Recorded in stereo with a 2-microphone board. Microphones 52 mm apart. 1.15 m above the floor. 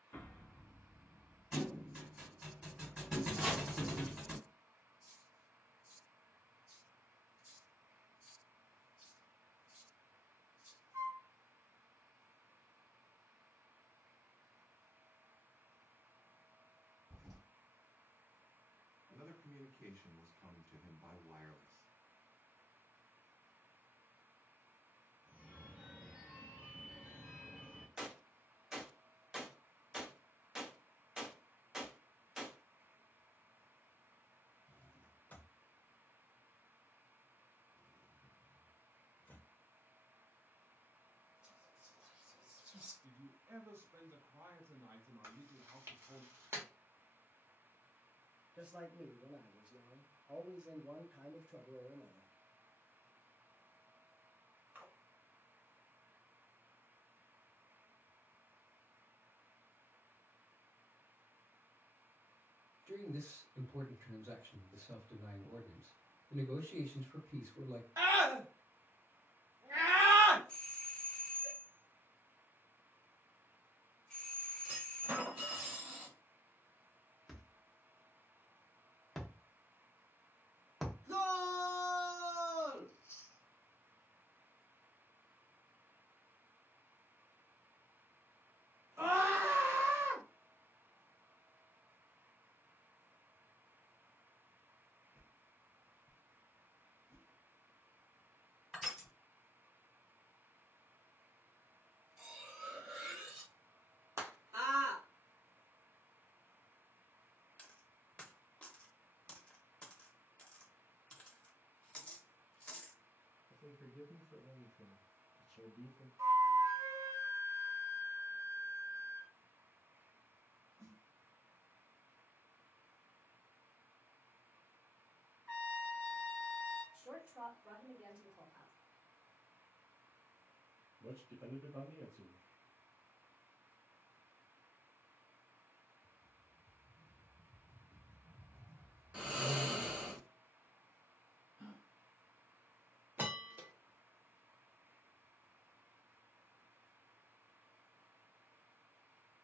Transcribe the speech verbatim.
Another communication was coming to him by wireless. Did you ever spend a quieter night in our little house of horrors? Just like me when I was young, always in one kind of trouble or another. During this important transaction of the self-denying ordnance, the negotiations for peace were like... Ah! Ah! Goal! Ah! Ah! If they forgive me for anything, it shall be for... Short Trot brought him again to the clubhouse. Much depended upon the answer.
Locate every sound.
0.1 s an explosion: 45° left (ahead or behind), 0.7 m
1.5 s a thud: 15° right (ahead or behind), 1.6 m
3.4 s chopping: 15° right (ahead or behind), 0.7 m
5.0 s a dropped coin: 20° right (ahead or behind), 1.5 m
10.9 s a flute: 65° right (ahead or behind), 0.6 m
17.1 s a toilet flushing: 5° right (ahead or behind), 1.5 m
19.1 s a man speaking: 65° right (ahead or behind), 1.3 m
25.2 s a phone ringing: 20° right (ahead or behind), 0.7 m
28.0 s a gunshot: 15° right (ahead or behind), 0.6 m
34.7 s a drawer: 30° left (ahead or behind), 0.5 m
41.4 s whispering: 20° right (ahead or behind), 0.5 m
43.0 s a man speaking: 45° right (ahead or behind), 0.7 m
45.2 s chewing: 55° right (ahead or behind), 0.9 m
48.6 s a man speaking: 20° right (ahead or behind), 0.8 m
54.8 s a splash: 40° right (ahead or behind), 1.4 m
62.9 s a man speaking: 85° right, 1.1 m
68.0 s a scream: 70° right (ahead or behind), 1.4 m
70.5 s a doorbell: 20° left (ahead or behind), 0.6 m
74.7 s a clunk: 30° right (ahead or behind), 1.3 m
77.3 s a thud: centre (ahead or behind), 0.7 m
81.1 s a shout: 70° right (ahead or behind), 1.0 m
82.9 s chewing: 55° left (ahead or behind), 0.6 m
89.0 s a scream: 60° right (ahead or behind), 1.1 m
95.2 s a whoosh: 30° right (ahead or behind), 0.8 m
98.7 s crushing: 5° right (ahead or behind), 1.1 m
102.2 s cutlery clinking: 15° right (ahead or behind), 0.9 m
104.2 s a scream: 60° right (ahead or behind), 1.1 m
107.6 s a dropped coin: 20° left (ahead or behind), 0.7 m
113.5 s a man speaking: 5° right (ahead or behind), 1.0 m
116.2 s a flute: 70° right (ahead or behind), 0.6 m
120.8 s a snare drum: 65° right (ahead or behind), 1.0 m
125.5 s a trumpet: centre (ahead or behind), 1.2 m
126.9 s a woman speaking: 25° right (ahead or behind), 1.2 m
131.0 s a man speaking: 45° right (ahead or behind), 0.7 m
136.0 s a rattle: 55° right (ahead or behind), 0.7 m
139.1 s snoring: 20° right (ahead or behind), 1.1 m
141.6 s a gasp: 30° right (ahead or behind), 0.8 m
143.2 s a bell: 40° right (ahead or behind), 0.6 m